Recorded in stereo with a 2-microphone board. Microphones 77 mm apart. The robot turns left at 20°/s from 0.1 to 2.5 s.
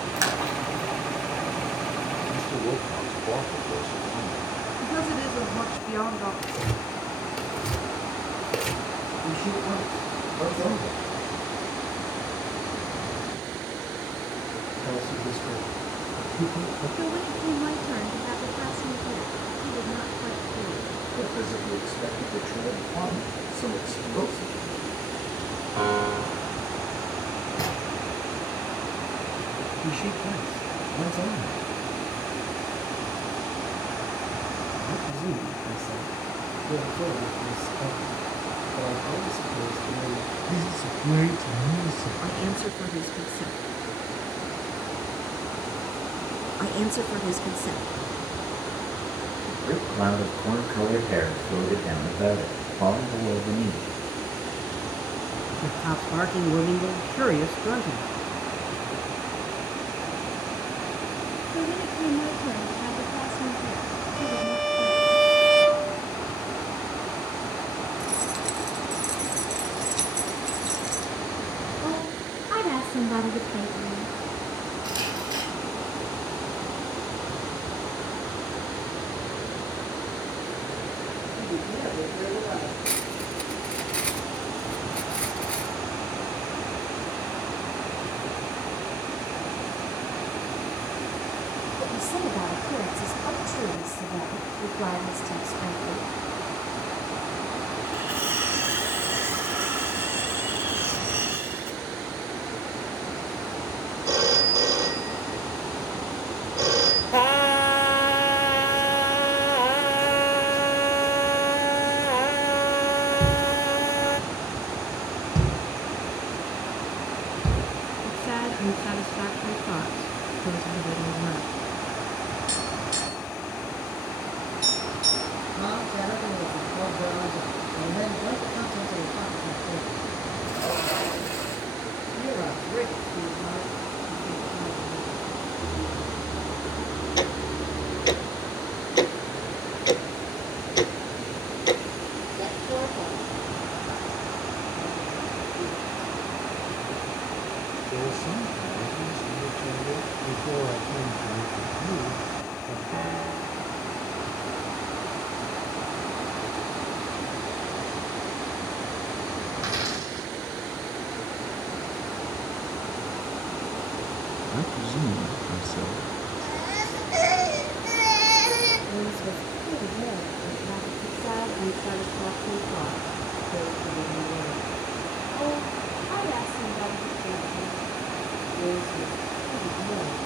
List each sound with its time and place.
0.2 s a splash: 50° right (ahead or behind), 4.5 m; by 1.0 s 35° right (ahead or behind), 4.5 m
2.3 s a man speaking: centre (ahead or behind), 3.5 m; by 4.5 s 5° left (ahead or behind), 3.5 m
4.8 s a woman speaking: 20° left (ahead or behind), 1.8 m
6.4 s tearing paper: 15° left (ahead or behind), 2 m
9.2 s a man speaking: 30° right (ahead or behind), 7.5 m
14.8 s a man speaking: 15° left (ahead or behind), 6 m
17.0 s a woman speaking: 35° right (ahead or behind), 1.5 m
21.2 s a man speaking: 10° left (ahead or behind), 6.5 m
25.8 s a piano: 80° right, 9.5 m
27.6 s knocking: 55° left (ahead or behind), 2.5 m
29.8 s a man speaking: 10° right (ahead or behind), 2.5 m
34.9 s a man speaking: 40° right (ahead or behind), 4.5 m
40.5 s a man speaking: 55° right (ahead or behind), 3 m
42.2 s a woman speaking: 20° right (ahead or behind), 1.2 m
46.6 s a woman speaking: 35° left (ahead or behind), 1.4 m
49.5 s a man speaking: 30° right (ahead or behind), 8 m
55.6 s a man speaking: 5° left (ahead or behind), 1.3 m
61.5 s a woman speaking: 35° left (ahead or behind), 2 m
64.2 s a violin: 5° right (ahead or behind), 0.9 m
68.0 s keys jangling: 10° right (ahead or behind), 1.5 m
71.8 s a woman speaking: 35° right (ahead or behind), 1.6 m
74.8 s a camera shutter: 80° right, 8 m
81.4 s a woman speaking: 55° right (ahead or behind), 9 m
82.8 s cutlery clinking: 20° left (ahead or behind), 1.5 m
91.8 s a woman speaking: 35° left (ahead or behind), 6 m
97.8 s cutlery clinking: 30° right (ahead or behind), 0.9 m
104.0 s a phone ringing: 50° right (ahead or behind), 2.0 m
107.1 s singing: 45° left (ahead or behind), 0.6 m
113.2 s a thud: 65° right (ahead or behind), 7.5 m
118.0 s a woman speaking: 15° left (ahead or behind), 1.2 m
122.5 s tapping: 65° right (ahead or behind), 9.5 m
125.6 s a man speaking: 75° right (ahead or behind), 6.5 m
130.4 s a sliding door: 35° left (ahead or behind), 1.8 m
132.2 s a woman speaking: 15° right (ahead or behind), 2.5 m
135.5 s singing: 60° left (ahead or behind), 7.5 m
137.2 s ticking: 70° left (ahead or behind), 0.7 m
142.4 s a woman speaking: 60° right (ahead or behind), 8.5 m
147.9 s a man speaking: 45° left (ahead or behind), 2.5 m
152.9 s a piano: 30° right (ahead or behind), 8 m
159.6 s a dropped coin: 50° right (ahead or behind), 8 m
164.5 s a man speaking: 10° left (ahead or behind), 1.7 m
166.4 s a baby crying: 40° right (ahead or behind), 0.9 m
168.9 s a woman speaking: 50° left (ahead or behind), 2.0 m
171.0 s a woman speaking: 40° left (ahead or behind), 5.5 m
175.3 s a woman speaking: 70° left (ahead or behind), 4 m
178.5 s a woman speaking: 60° left (ahead or behind), 5 m